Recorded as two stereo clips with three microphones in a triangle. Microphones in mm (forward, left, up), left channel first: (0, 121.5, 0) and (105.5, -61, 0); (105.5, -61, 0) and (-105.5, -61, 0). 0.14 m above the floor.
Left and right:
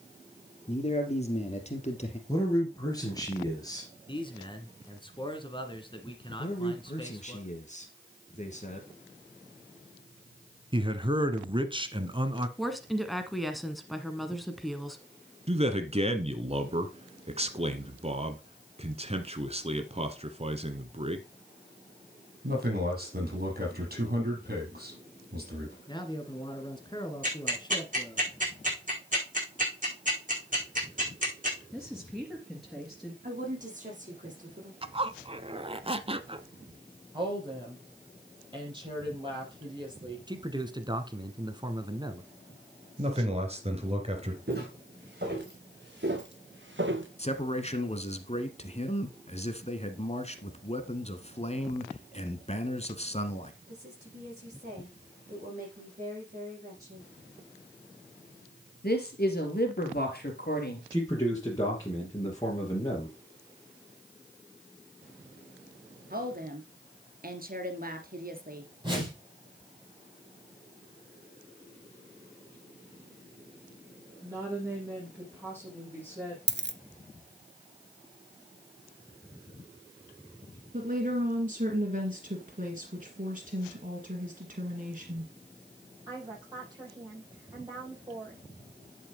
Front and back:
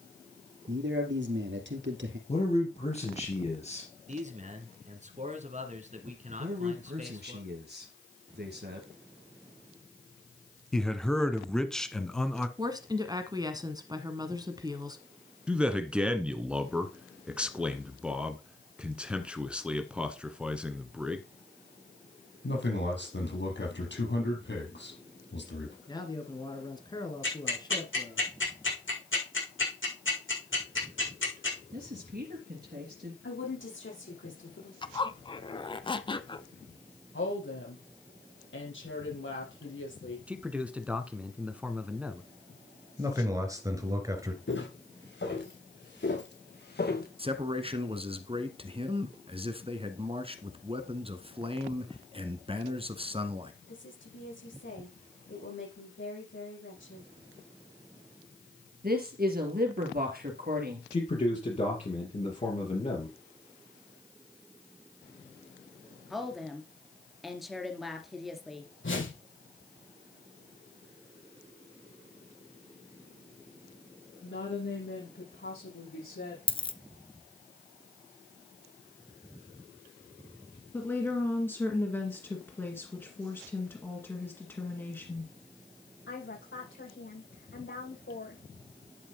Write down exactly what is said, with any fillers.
Neither of these men attempted to... Ha- what a rude person she is. These men, and scores of others that we cannot find space for... What a rude person she is, they said. He had heard of rich and unoc... Forced into acquiescence by her mother's appeals. Do that again, you lubber, exclaimed Bob, contemptuously apostrophizing the brig. Nothing less than to look after two hundred pigs, was the reply. Now the open water runs parallel to our ship. Uh... Missus Peterkin tasted. I wouldn't distress you, Christopher. Hold them. And Sheridan laughed hideously. She produced a document in the form of a note. Nothing less than to look after... Separation was as great to him as if they had marched with weapons of flame and banners of sunlight. This is to be as you say. It will make me very, very wretched. This is a LibriVox recording. She produced a document in the form of a note. Hold him. And Sheridan laughed hideously. Not an amen could possibly be said. But later on, certain events took place which forced him to alter his determination. Ivra clapped her hand and bound forward.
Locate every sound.
0.7 s a man speaking: 175° left, 2.5 m
2.3 s a man speaking: 50° left, 3 m
4.1 s a man speaking: 165° left, 1.9 m
6.4 s a man speaking: 165° left, 2.5 m
10.7 s a man speaking: 85° right, 1.1 m
12.6 s a woman speaking: 150° right, 1.3 m
15.5 s a man speaking: 100° right, 1.3 m
22.4 s a man speaking: 25° right, 5 m
25.9 s a man speaking: 60° left, 1.6 m
27.2 s ticking: 10° right, 6.5 m
31.7 s a woman speaking: 150° right, 3 m
33.2 s a woman speaking: 10° right, 5.5 m
34.8 s a zipper: 35° right, 0.7 m
37.1 s a woman speaking: 5° left, 6 m
40.3 s a man speaking: 105° right, 1.1 m
43.0 s a man speaking: 110° right, 2.5 m
44.5 s footsteps: 25° right, 5.5 m; by 47.1 s 40° right, 1.7 m
47.2 s a man speaking: 145° left, 1.3 m
53.7 s a woman speaking: 10° right, 7.5 m
58.8 s a man speaking: 150° left, 3 m
60.9 s a man speaking: 50° left, 3.5 m
66.1 s a woman speaking: 90° right, 2.0 m
68.8 s a whoosh: 5° left, 5.5 m
74.2 s a woman speaking: 15° left, 6.5 m
76.5 s a dropped coin: 60° right, 0.9 m
80.7 s a woman speaking: 75° right, 2 m
86.1 s a woman speaking: 10° left, 7 m